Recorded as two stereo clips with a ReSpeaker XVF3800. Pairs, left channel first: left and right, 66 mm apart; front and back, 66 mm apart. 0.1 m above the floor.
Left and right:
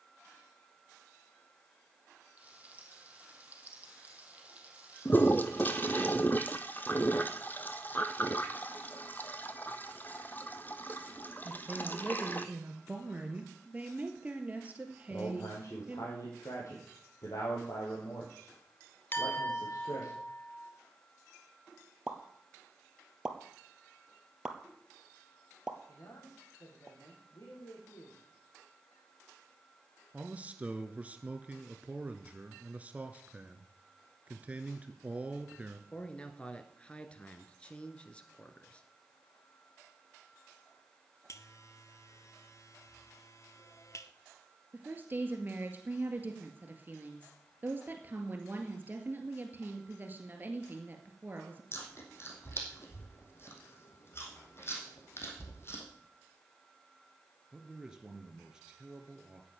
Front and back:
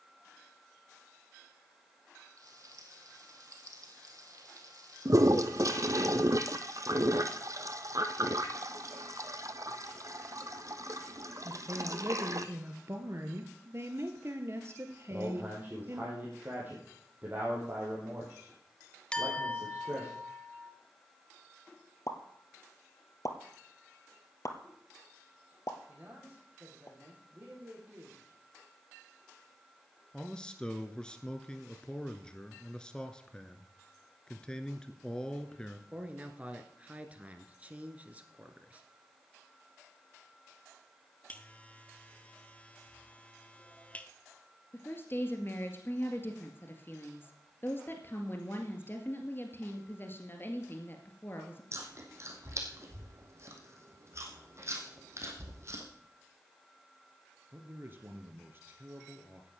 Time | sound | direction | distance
2.4 | frying | 155° right | 2.5 m
5.0 | a toilet flushing | 150° left | 0.9 m
11.4 | a woman speaking | 150° right | 2 m
15.1 | a man speaking | 120° left | 3.5 m
19.1 | a clink | 65° left | 0.9 m
22.1 | a pop | 15° right | 1.4 m
25.9 | a man speaking | 120° left | 6 m
30.1 | a man speaking | 60° right | 1.2 m
35.9 | a man speaking | 145° left | 1.3 m
41.3 | a buzzer | 65° left | 0.9 m
44.7 | a woman speaking | 40° right | 2.5 m
51.7 | chewing | 140° left | 3 m
57.5 | a man speaking | 160° right | 2.0 m